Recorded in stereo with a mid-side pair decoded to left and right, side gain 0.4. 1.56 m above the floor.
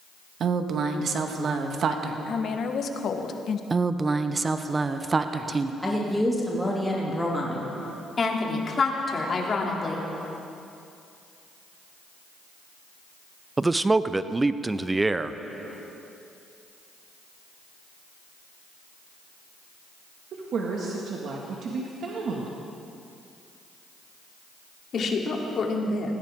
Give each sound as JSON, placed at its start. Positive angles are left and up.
{"t": 0.4, "sound": "a woman speaking", "azimuth_deg": -65, "distance_m": 1.6}
{"t": 2.3, "sound": "a woman speaking", "azimuth_deg": 60, "distance_m": 1.4}
{"t": 3.7, "sound": "a woman speaking", "azimuth_deg": -30, "distance_m": 1.0}
{"t": 5.8, "sound": "a woman speaking", "azimuth_deg": 5, "distance_m": 3.0}
{"t": 8.2, "sound": "a woman speaking", "azimuth_deg": 45, "distance_m": 3.0}
{"t": 13.6, "sound": "a man speaking", "azimuth_deg": -20, "distance_m": 0.7}
{"t": 20.3, "sound": "a woman speaking", "azimuth_deg": -65, "distance_m": 2.0}
{"t": 24.9, "sound": "a woman speaking", "azimuth_deg": 55, "distance_m": 3.0}